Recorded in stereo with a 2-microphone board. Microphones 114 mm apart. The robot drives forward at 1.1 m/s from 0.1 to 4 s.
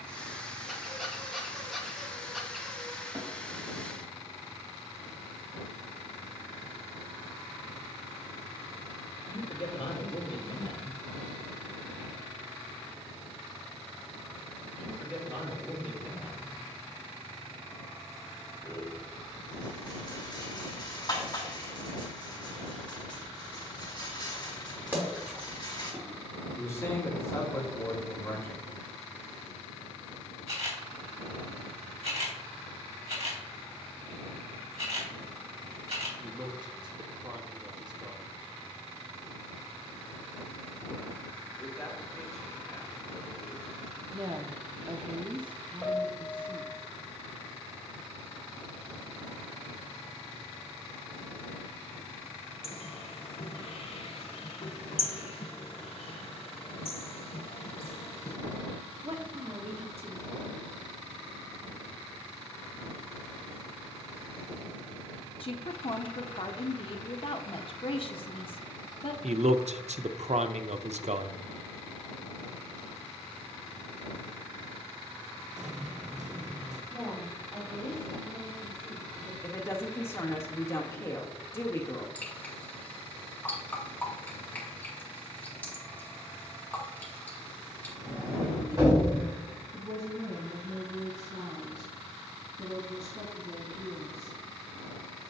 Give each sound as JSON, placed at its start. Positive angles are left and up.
{"t": 0.7, "sound": "a squeak", "side_deg": 0, "distance_m": 3.0}
{"t": 3.1, "sound": "a snare drum", "side_deg": -35, "distance_m": 1.6}
{"t": 9.3, "sound": "a man speaking", "side_deg": 45, "distance_m": 2.0}
{"t": 14.8, "sound": "a man speaking", "side_deg": -20, "distance_m": 4.0}
{"t": 18.6, "sound": "a rattle", "side_deg": 35, "distance_m": 3.5}
{"t": 24.9, "sound": "a splash", "side_deg": -15, "distance_m": 3.0}
{"t": 26.6, "sound": "a man speaking", "side_deg": 25, "distance_m": 2.5}
{"t": 30.5, "sound": "a camera shutter", "side_deg": -60, "distance_m": 2.5}
{"t": 36.2, "sound": "a man speaking", "side_deg": -40, "distance_m": 1.8}
{"t": 41.6, "sound": "a man speaking", "side_deg": 0, "distance_m": 3.5}
{"t": 44.1, "sound": "a woman speaking", "side_deg": -45, "distance_m": 0.8}
{"t": 45.8, "sound": "a piano", "side_deg": 10, "distance_m": 0.9}
{"t": 52.6, "sound": "a bird", "side_deg": 55, "distance_m": 0.7}
{"t": 59.0, "sound": "a woman speaking", "side_deg": -65, "distance_m": 1.1}
{"t": 65.4, "sound": "a woman speaking", "side_deg": 50, "distance_m": 0.9}
{"t": 69.2, "sound": "a man speaking", "side_deg": -75, "distance_m": 0.5}
{"t": 75.5, "sound": "an explosion", "side_deg": -90, "distance_m": 0.8}
{"t": 76.9, "sound": "a woman speaking", "side_deg": -10, "distance_m": 3.0}
{"t": 79.4, "sound": "a woman speaking", "side_deg": 25, "distance_m": 1.8}
{"t": 82.2, "sound": "dripping", "side_deg": 15, "distance_m": 2.0}
{"t": 88.0, "sound": "a sliding door", "side_deg": -35, "distance_m": 4.5}
{"t": 89.7, "sound": "a woman speaking", "side_deg": -80, "distance_m": 2.5}